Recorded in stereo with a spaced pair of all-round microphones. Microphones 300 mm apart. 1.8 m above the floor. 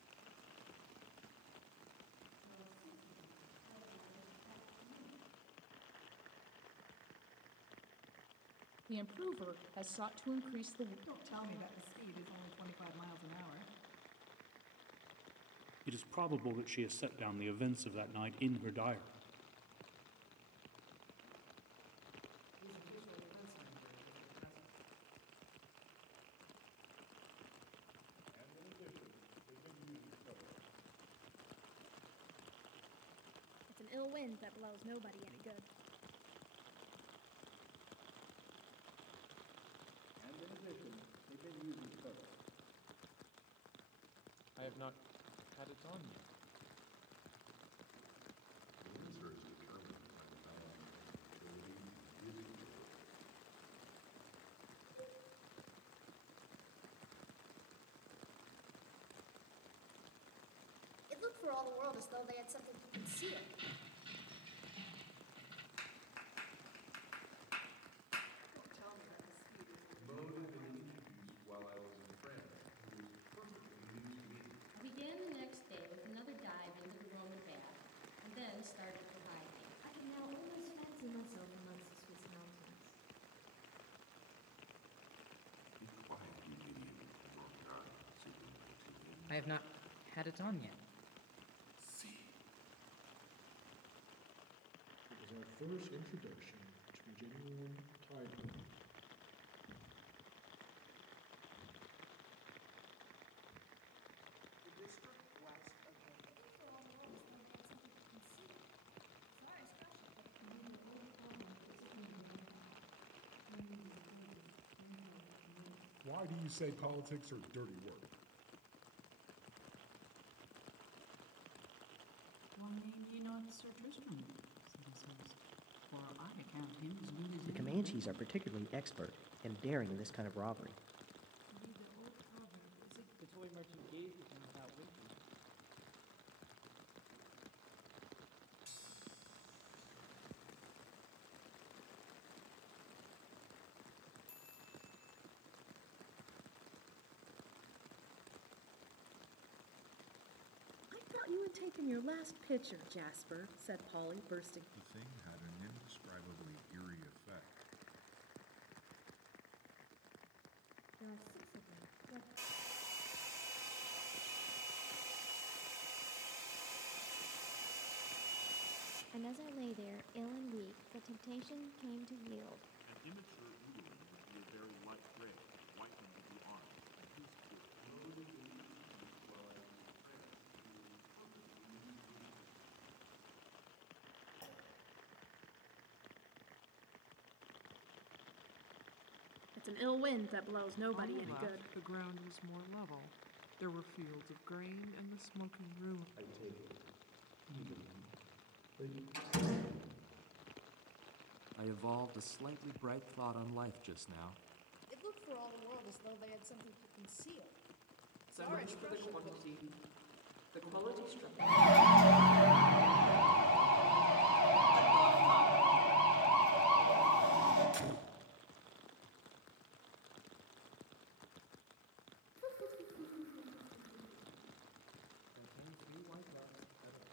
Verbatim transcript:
The improver has sought to increase the... Don't tell me that the speed is only twenty-five miles an hour. It is probable that she has set down the events of that night in her diary. It's an ill wind that blows nobody any good. I have not had it on yet. The research determined by the ability to use it. It looked for all the world as though they had something to conceal. Don't tell me that the speed is... Mode had been introduced while I was in France. It was perfectly new to me. We began the next day with another dive into the Roman bath, and then started for hiking. I can now almost fancy myself amongst the Swiss mountains. Be quiet, you idiot. I have not had it on yet. See. It was our first introduction to a genuine tide pool. Why do you say politics are dirty work? Well, maybe you know it's Sir Tristram, citizens. For I account him as good as... The Comanches are particularly expert and daring in this kind of robbery. The toy merchant gazed at them without winking. You had taken your last picture, Jasper, said Polly, bursting. The thing had an indescribably eerie effect. There are six of them. What? And as I lay there, ill and weak, the temptation came to yield. An immature oodling would be a very light gray, whitened with the arms, and his foot. It's an ill wind that blows nobody any good. The ground was more level. There were fields of grain and the smoking ruin. I take it. I evolved a slightly bright thought on life just now. It looked for all the world as though they had something to conceal. So much for the quantity. The quality structure.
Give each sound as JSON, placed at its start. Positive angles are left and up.
{"t": 2.4, "sound": "a woman speaking", "side_deg": 80, "distance_m": 9.0}
{"t": 8.9, "sound": "a woman speaking", "side_deg": -15, "distance_m": 0.8}
{"t": 11.1, "sound": "a woman speaking", "side_deg": 80, "distance_m": 1.7}
{"t": 15.9, "sound": "a man speaking", "side_deg": -25, "distance_m": 0.7}
{"t": 22.6, "sound": "a man speaking", "side_deg": 65, "distance_m": 6.5}
{"t": 28.3, "sound": "a man speaking", "side_deg": 20, "distance_m": 3.5}
{"t": 33.7, "sound": "a woman speaking", "side_deg": -30, "distance_m": 0.5}
{"t": 40.2, "sound": "a man speaking", "side_deg": 10, "distance_m": 3.0}
{"t": 44.6, "sound": "a man speaking", "side_deg": 20, "distance_m": 0.9}
{"t": 48.8, "sound": "a man speaking", "side_deg": 75, "distance_m": 5.0}
{"t": 55.0, "sound": "a cowbell", "side_deg": 20, "distance_m": 5.5}
{"t": 61.1, "sound": "a woman speaking", "side_deg": -35, "distance_m": 1.5}
{"t": 62.9, "sound": "keys jangling", "side_deg": -15, "distance_m": 1.3}
{"t": 65.8, "sound": "a clap", "side_deg": 60, "distance_m": 2.0}
{"t": 68.5, "sound": "a woman speaking", "side_deg": 50, "distance_m": 4.5}
{"t": 70.0, "sound": "a man speaking", "side_deg": 5, "distance_m": 9.5}
{"t": 74.8, "sound": "a woman speaking", "side_deg": -25, "distance_m": 3.5}
{"t": 79.8, "sound": "a woman speaking", "side_deg": 45, "distance_m": 2.5}
{"t": 85.8, "sound": "a man speaking", "side_deg": 70, "distance_m": 3.5}
{"t": 89.3, "sound": "a man speaking", "side_deg": 35, "distance_m": 1.1}
{"t": 91.4, "sound": "whispering", "side_deg": 85, "distance_m": 8.0}
{"t": 95.1, "sound": "a man speaking", "side_deg": -30, "distance_m": 3.0}
{"t": 98.4, "sound": "breathing", "side_deg": 25, "distance_m": 0.7}
{"t": 104.6, "sound": "a woman speaking", "side_deg": -5, "distance_m": 3.5}
{"t": 106.3, "sound": "a woman speaking", "side_deg": -30, "distance_m": 2.5}
{"t": 110.4, "sound": "a woman speaking", "side_deg": 85, "distance_m": 4.0}
{"t": 116.0, "sound": "a man speaking", "side_deg": -40, "distance_m": 0.9}
{"t": 122.6, "sound": "a woman speaking", "side_deg": 85, "distance_m": 1.8}
{"t": 127.5, "sound": "a man speaking", "side_deg": -5, "distance_m": 0.6}
{"t": 131.5, "sound": "a woman speaking", "side_deg": 60, "distance_m": 3.0}
{"t": 133.2, "sound": "a woman speaking", "side_deg": -15, "distance_m": 1.1}
{"t": 138.7, "sound": "a chime", "side_deg": 55, "distance_m": 4.5}
{"t": 144.3, "sound": "a chime", "side_deg": 25, "distance_m": 4.0}
{"t": 150.9, "sound": "a woman speaking", "side_deg": -35, "distance_m": 0.6}
{"t": 154.8, "sound": "a man speaking", "side_deg": -45, "distance_m": 1.0}
{"t": 161.0, "sound": "a woman speaking", "side_deg": 30, "distance_m": 1.5}
{"t": 162.4, "sound": "a hair dryer", "side_deg": -10, "distance_m": 1.6}
{"t": 169.1, "sound": "a woman speaking", "side_deg": 0, "distance_m": 0.6}
{"t": 172.9, "sound": "a man speaking", "side_deg": 60, "distance_m": 1.1}
{"t": 177.8, "sound": "a man speaking", "side_deg": 85, "distance_m": 8.0}
{"t": 184.4, "sound": "a clunk", "side_deg": 10, "distance_m": 2.5}
{"t": 189.6, "sound": "a woman speaking", "side_deg": -45, "distance_m": 0.6}
{"t": 190.9, "sound": "a woman speaking", "side_deg": 70, "distance_m": 0.5}
{"t": 196.2, "sound": "a man speaking", "side_deg": -15, "distance_m": 2.5}
{"t": 199.1, "sound": "a door slam", "side_deg": 80, "distance_m": 7.5}
{"t": 201.6, "sound": "a man speaking", "side_deg": -80, "distance_m": 0.5}
{"t": 204.9, "sound": "a woman speaking", "side_deg": 25, "distance_m": 1.2}
{"t": 208.3, "sound": "a woman speaking", "side_deg": 55, "distance_m": 5.0}
{"t": 211.4, "sound": "a siren", "side_deg": 35, "distance_m": 3.0}
{"t": 217.7, "sound": "a gunshot", "side_deg": -40, "distance_m": 0.8}
{"t": 222.4, "sound": "laughter", "side_deg": 10, "distance_m": 6.0}
{"t": 225.3, "sound": "a man speaking", "side_deg": 70, "distance_m": 1.8}